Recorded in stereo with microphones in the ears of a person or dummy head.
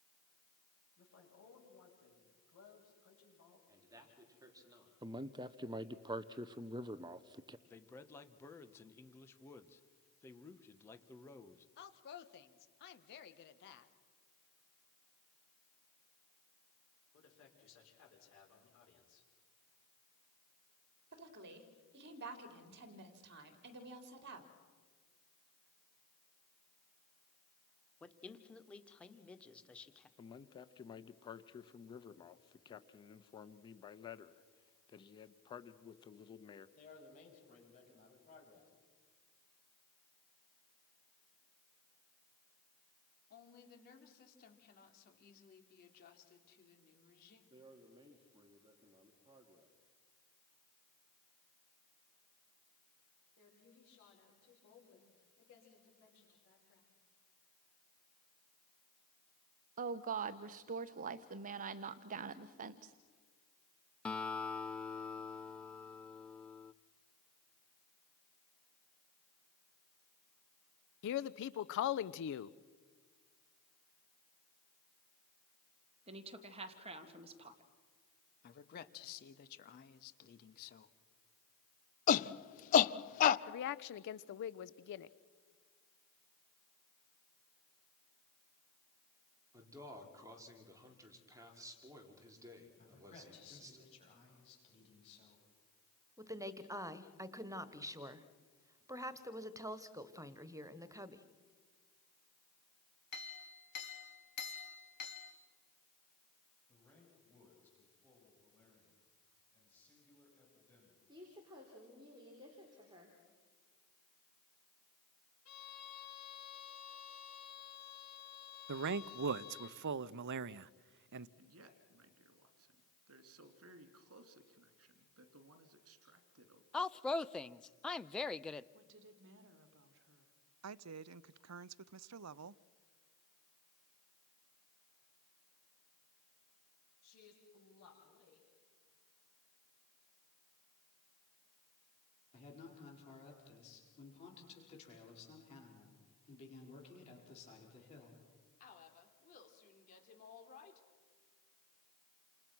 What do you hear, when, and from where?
1.0 s a man speaking: 75° left (ahead or behind), 9.5 m
3.7 s a man speaking: 20° right (ahead or behind), 4 m
5.0 s a man speaking: 25° right (ahead or behind), 0.6 m
7.7 s a man speaking: 15° left (ahead or behind), 1.5 m
11.8 s a woman speaking: 60° left (ahead or behind), 1.9 m
17.1 s a man speaking: 70° left (ahead or behind), 5.5 m
21.1 s a woman speaking: 60° right (ahead or behind), 3.5 m
28.0 s a man speaking: 10° left (ahead or behind), 1.4 m
30.2 s a man speaking: 25° left (ahead or behind), 1.1 m
36.8 s a man speaking: 40° left (ahead or behind), 8 m
43.3 s a woman speaking: 50° left (ahead or behind), 4 m
47.5 s a man speaking: 25° right (ahead or behind), 2.5 m
53.4 s a woman speaking: 65° left (ahead or behind), 6 m
59.8 s a woman speaking: 35° right (ahead or behind), 0.7 m
64.0 s a guitar: 5° left (ahead or behind), 0.7 m
71.0 s a man speaking: 65° left (ahead or behind), 0.8 m
76.1 s a woman speaking: 35° right (ahead or behind), 2.5 m
78.4 s a man speaking: 55° left (ahead or behind), 1.6 m
82.1 s a shout: 45° left (ahead or behind), 1.0 m
83.5 s a woman speaking: 60° left (ahead or behind), 0.8 m
89.5 s a man speaking: 20° right (ahead or behind), 3.5 m
92.8 s a man speaking: 35° left (ahead or behind), 10 m
96.2 s a woman speaking: 15° right (ahead or behind), 1.2 m
103.1 s a clink: 55° left (ahead or behind), 1.9 m
106.7 s a man speaking: 10° left (ahead or behind), 9 m
111.1 s a woman speaking: 25° right (ahead or behind), 4 m
115.5 s a violin: 85° left, 7.5 m
118.7 s a man speaking: 60° right (ahead or behind), 0.6 m
121.4 s a man speaking: 75° right (ahead or behind), 3 m
126.7 s a woman speaking: 5° left (ahead or behind), 0.8 m
128.7 s a woman speaking: 65° right (ahead or behind), 2 m
130.6 s a woman speaking: 85° right, 0.6 m
137.0 s a woman speaking: 85° left, 8 m
142.3 s a man speaking: 35° left (ahead or behind), 5.5 m
148.6 s a woman speaking: 45° left (ahead or behind), 4 m